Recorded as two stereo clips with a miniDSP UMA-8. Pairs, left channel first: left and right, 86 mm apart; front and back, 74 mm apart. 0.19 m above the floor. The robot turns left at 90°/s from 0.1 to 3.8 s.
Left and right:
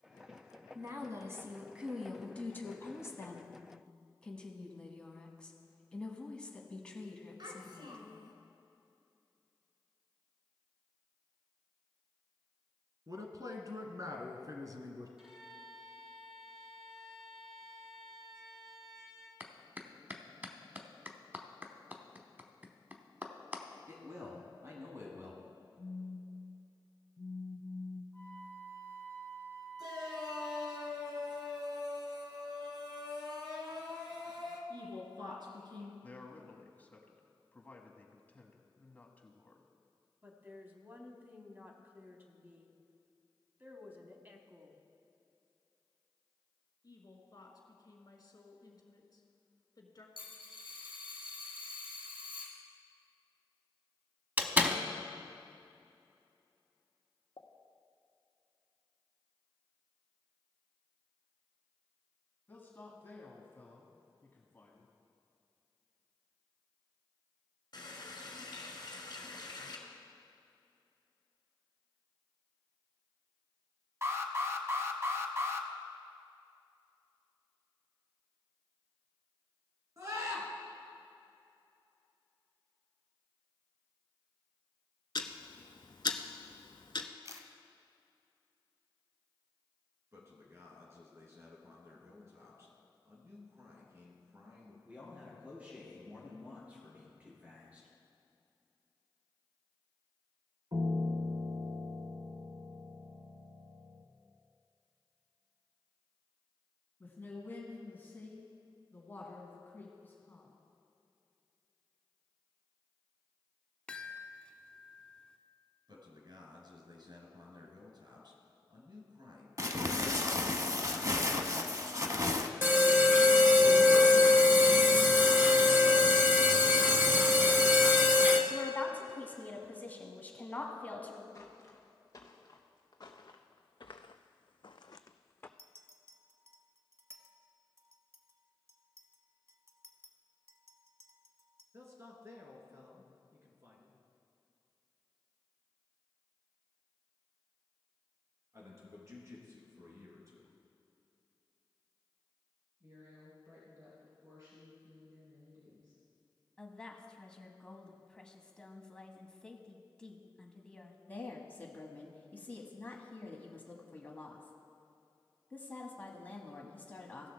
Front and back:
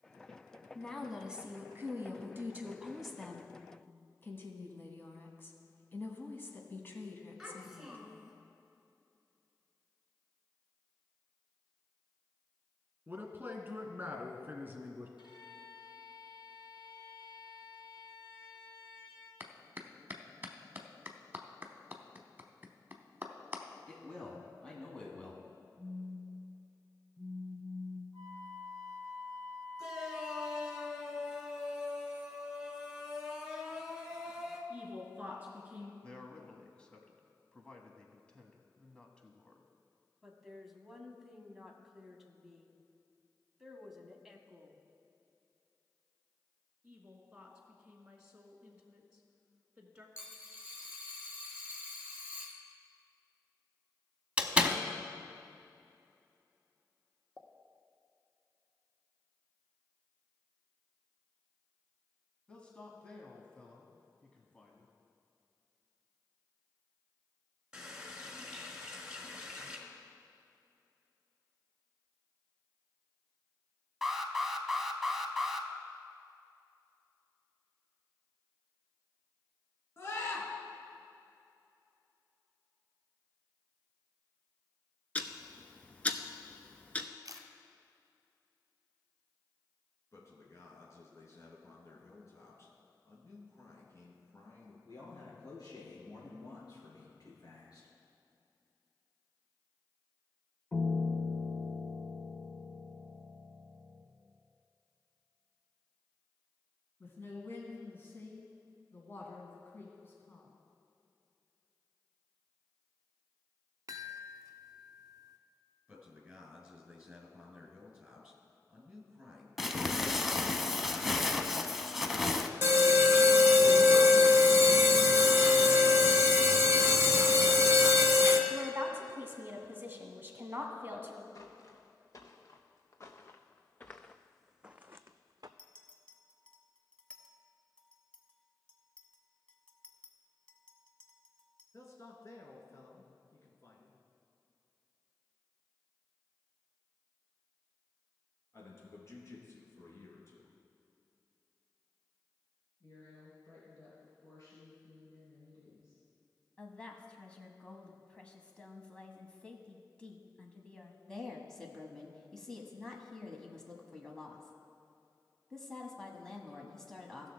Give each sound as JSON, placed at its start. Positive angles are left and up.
{"t": 0.8, "sound": "a woman speaking", "azimuth_deg": -60, "distance_m": 1.2}
{"t": 7.4, "sound": "a child speaking", "azimuth_deg": -95, "distance_m": 2.0}
{"t": 13.1, "sound": "a man speaking", "azimuth_deg": -120, "distance_m": 1.8}
{"t": 15.2, "sound": "a violin", "azimuth_deg": -5, "distance_m": 1.6}
{"t": 19.4, "sound": "a clap", "azimuth_deg": -140, "distance_m": 0.9}
{"t": 23.9, "sound": "a man speaking", "azimuth_deg": -70, "distance_m": 1.6}
{"t": 25.8, "sound": "a phone buzzing", "azimuth_deg": 110, "distance_m": 1.0}
{"t": 28.1, "sound": "a flute", "azimuth_deg": 20, "distance_m": 3.0}
{"t": 29.8, "sound": "a shout", "azimuth_deg": -100, "distance_m": 2.5}
{"t": 34.7, "sound": "a woman speaking", "azimuth_deg": -105, "distance_m": 2.5}
{"t": 36.0, "sound": "a man speaking", "azimuth_deg": 55, "distance_m": 1.1}
{"t": 40.2, "sound": "a woman speaking", "azimuth_deg": -100, "distance_m": 1.1}
{"t": 46.8, "sound": "a woman speaking", "azimuth_deg": 105, "distance_m": 1.6}
{"t": 50.2, "sound": "a dropped coin", "azimuth_deg": -105, "distance_m": 2.0}
{"t": 54.4, "sound": "a door slam", "azimuth_deg": -125, "distance_m": 0.7}
{"t": 57.4, "sound": "a pop", "azimuth_deg": 85, "distance_m": 1.4}
{"t": 62.5, "sound": "a man speaking", "azimuth_deg": 60, "distance_m": 1.3}
{"t": 67.7, "sound": "a running tap", "azimuth_deg": 100, "distance_m": 1.7}
{"t": 74.0, "sound": "an alarm", "azimuth_deg": -95, "distance_m": 0.8}
{"t": 80.0, "sound": "a scream", "azimuth_deg": -45, "distance_m": 2.5}
{"t": 85.2, "sound": "ticking", "azimuth_deg": 70, "distance_m": 0.6}
{"t": 87.2, "sound": "a camera shutter", "azimuth_deg": -140, "distance_m": 1.0}
{"t": 90.1, "sound": "a man speaking", "azimuth_deg": -40, "distance_m": 2.5}
{"t": 94.8, "sound": "a man speaking", "azimuth_deg": -20, "distance_m": 3.0}
{"t": 100.7, "sound": "a piano", "azimuth_deg": -70, "distance_m": 0.7}
{"t": 107.0, "sound": "a man speaking", "azimuth_deg": 40, "distance_m": 1.8}
{"t": 113.9, "sound": "a chime", "azimuth_deg": 165, "distance_m": 0.6}
{"t": 115.9, "sound": "a man speaking", "azimuth_deg": -100, "distance_m": 2.5}
{"t": 119.6, "sound": "crumpling", "azimuth_deg": -95, "distance_m": 0.6}
{"t": 122.6, "sound": "an alarm", "azimuth_deg": -145, "distance_m": 0.9}
{"t": 128.5, "sound": "a woman speaking", "azimuth_deg": 145, "distance_m": 1.2}
{"t": 131.3, "sound": "footsteps", "azimuth_deg": 40, "distance_m": 1.9}
{"t": 135.6, "sound": "a clink", "azimuth_deg": -65, "distance_m": 0.7}
{"t": 141.7, "sound": "a man speaking", "azimuth_deg": -40, "distance_m": 2.0}
{"t": 148.5, "sound": "a man speaking", "azimuth_deg": -40, "distance_m": 3.0}
{"t": 152.8, "sound": "a woman speaking", "azimuth_deg": -40, "distance_m": 3.5}
{"t": 156.6, "sound": "a woman speaking", "azimuth_deg": 35, "distance_m": 1.0}
{"t": 161.1, "sound": "a woman speaking", "azimuth_deg": 70, "distance_m": 1.0}